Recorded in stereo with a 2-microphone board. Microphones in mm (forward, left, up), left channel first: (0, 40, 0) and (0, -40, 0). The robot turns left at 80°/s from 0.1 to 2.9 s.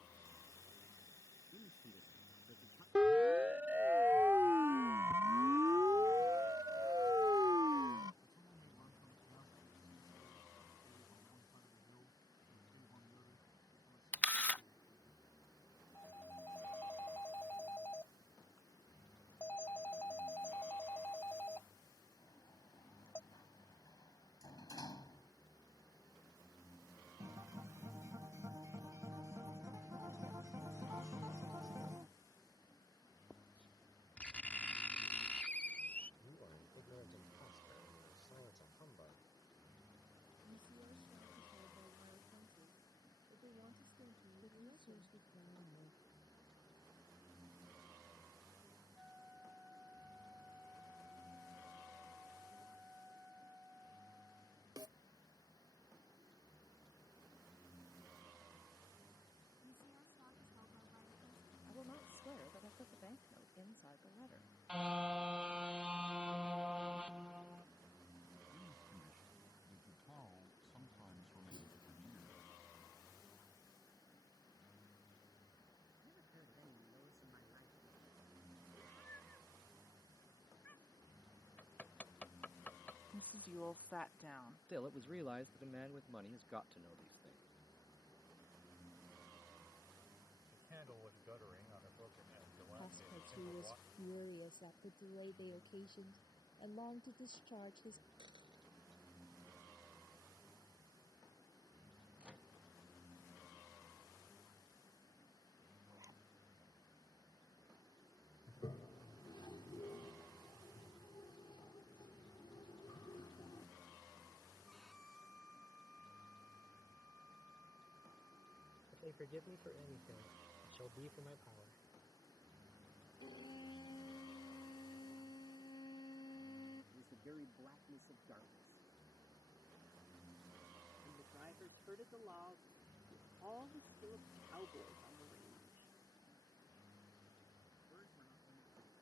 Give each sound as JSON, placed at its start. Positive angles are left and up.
{"t": 1.5, "sound": "a man speaking", "azimuth_deg": 140}
{"t": 3.0, "sound": "a siren", "side_deg": -10}
{"t": 8.2, "sound": "a man speaking", "side_deg": 55}
{"t": 14.1, "sound": "a camera shutter", "side_deg": 20}
{"t": 15.9, "sound": "a phone ringing", "side_deg": 25}
{"t": 22.2, "sound": "a sliding door", "side_deg": 55}
{"t": 27.2, "sound": "a guitar", "side_deg": -45}
{"t": 33.3, "sound": "writing", "side_deg": 15}
{"t": 36.2, "sound": "a man speaking", "side_deg": 65}
{"t": 40.4, "sound": "a woman speaking", "side_deg": -85}
{"t": 44.4, "sound": "a woman speaking", "side_deg": 85}
{"t": 49.0, "sound": "a flute", "side_deg": -20}
{"t": 54.8, "sound": "a snare drum", "side_deg": -55}
{"t": 59.6, "sound": "a woman speaking", "side_deg": -30}
{"t": 61.7, "sound": "a woman speaking", "side_deg": 30}
{"t": 64.7, "sound": "a car horn", "side_deg": -15}
{"t": 68.5, "sound": "a man speaking", "side_deg": 0}
{"t": 71.5, "sound": "a clunk", "side_deg": -85}
{"t": 76.0, "sound": "a woman speaking", "side_deg": -40}
{"t": 78.7, "sound": "a cat meowing", "side_deg": 25}
{"t": 81.6, "sound": "hammering", "side_deg": 20}
{"t": 83.1, "sound": "a woman speaking", "side_deg": 15}
{"t": 84.7, "sound": "a man speaking", "side_deg": -15}
{"t": 90.5, "sound": "a man speaking", "side_deg": -30}
{"t": 92.8, "sound": "a woman speaking", "side_deg": 85}
{"t": 98.2, "sound": "a dropped coin", "side_deg": -70}
{"t": 102.2, "sound": "a microwave", "side_deg": -15}
{"t": 105.9, "sound": "a zipper", "side_deg": -40}
{"t": 108.5, "sound": "a toilet flushing", "side_deg": 65}
{"t": 114.6, "sound": "a violin", "side_deg": 5}
{"t": 118.9, "sound": "a man speaking", "side_deg": 15}
{"t": 123.2, "sound": "a violin", "side_deg": 80}
{"t": 126.9, "sound": "a man speaking", "side_deg": -35}
{"t": 131.0, "sound": "a woman speaking", "side_deg": -25}
{"t": 137.9, "sound": "a man speaking", "side_deg": 35}